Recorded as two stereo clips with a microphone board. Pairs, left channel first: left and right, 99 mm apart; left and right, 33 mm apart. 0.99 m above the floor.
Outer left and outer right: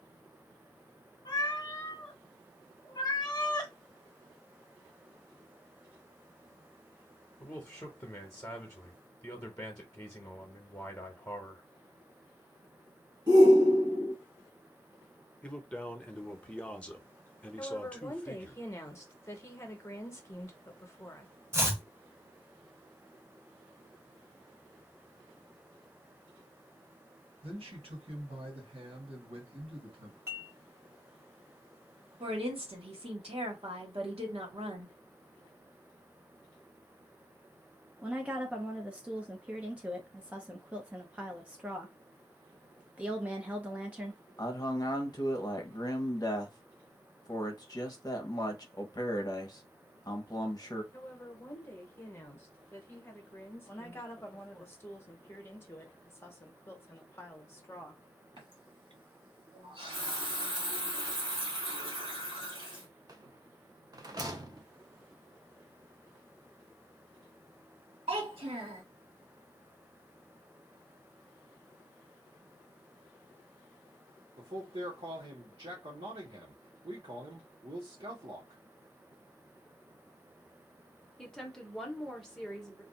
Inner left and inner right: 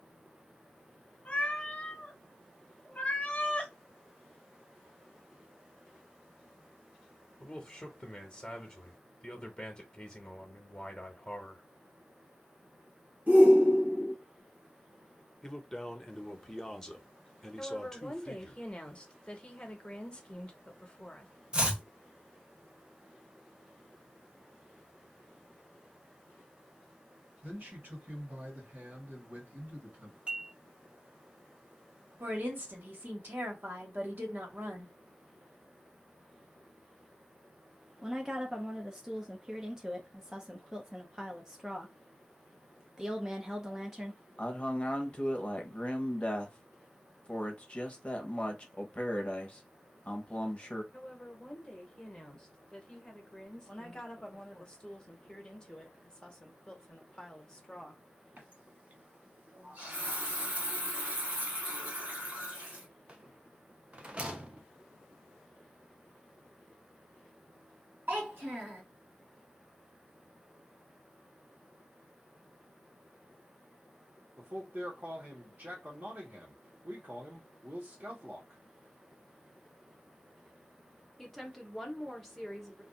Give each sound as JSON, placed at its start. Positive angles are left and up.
{"t": 1.2, "sound": "a cat meowing", "side_deg": 40, "distance_m": 0.9}
{"t": 7.4, "sound": "a man speaking", "side_deg": 30, "distance_m": 0.8}
{"t": 13.3, "sound": "a shout", "side_deg": -40, "distance_m": 1.1}
{"t": 15.4, "sound": "a man speaking", "side_deg": 10, "distance_m": 0.7}
{"t": 17.6, "sound": "a woman speaking", "side_deg": 30, "distance_m": 0.8}
{"t": 21.5, "sound": "chopping", "side_deg": -25, "distance_m": 0.7}
{"t": 27.4, "sound": "a man speaking", "side_deg": -75, "distance_m": 1.5}
{"t": 30.3, "sound": "dishes clattering", "side_deg": -30, "distance_m": 1.3}
{"t": 32.2, "sound": "a woman speaking", "side_deg": -75, "distance_m": 1.3}
{"t": 38.0, "sound": "a woman speaking", "side_deg": -15, "distance_m": 0.6}
{"t": 44.4, "sound": "a man speaking", "side_deg": 40, "distance_m": 0.9}
{"t": 50.9, "sound": "a woman speaking", "side_deg": 25, "distance_m": 1.2}
{"t": 53.7, "sound": "a woman speaking", "side_deg": 25, "distance_m": 0.9}
{"t": 58.4, "sound": "a running tap", "side_deg": -65, "distance_m": 1.3}
{"t": 63.1, "sound": "a rattle", "side_deg": -40, "distance_m": 0.5}
{"t": 68.1, "sound": "a child speaking", "side_deg": -70, "distance_m": 1.6}
{"t": 74.4, "sound": "a man speaking", "side_deg": -70, "distance_m": 1.1}
{"t": 81.2, "sound": "a woman speaking", "side_deg": 5, "distance_m": 1.1}